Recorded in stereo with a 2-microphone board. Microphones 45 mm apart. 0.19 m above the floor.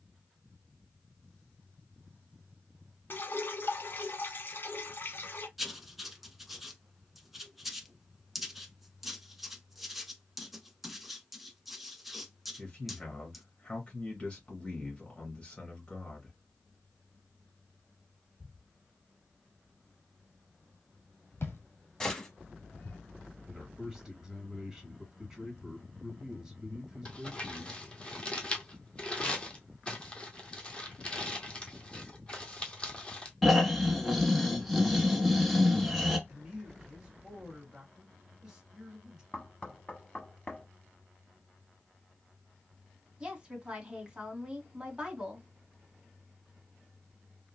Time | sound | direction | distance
3.1 | dripping | 45° left (ahead or behind) | 0.6 m
5.6 | writing | 5° right (ahead or behind) | 0.7 m
12.6 | a man speaking | 15° left (ahead or behind) | 1.8 m
18.4 | a thud | 60° left (ahead or behind) | 1.0 m
22.0 | a gunshot | 10° left (ahead or behind) | 0.9 m
23.5 | a man speaking | 10° right (ahead or behind) | 2 m
27.1 | crumpling | 20° left (ahead or behind) | 1.1 m
33.4 | snoring | centre (ahead or behind) | 1.1 m
36.3 | a man speaking | 15° right (ahead or behind) | 1.9 m
39.3 | knocking | 25° left (ahead or behind) | 0.9 m
43.2 | a woman speaking | 25° right (ahead or behind) | 1.6 m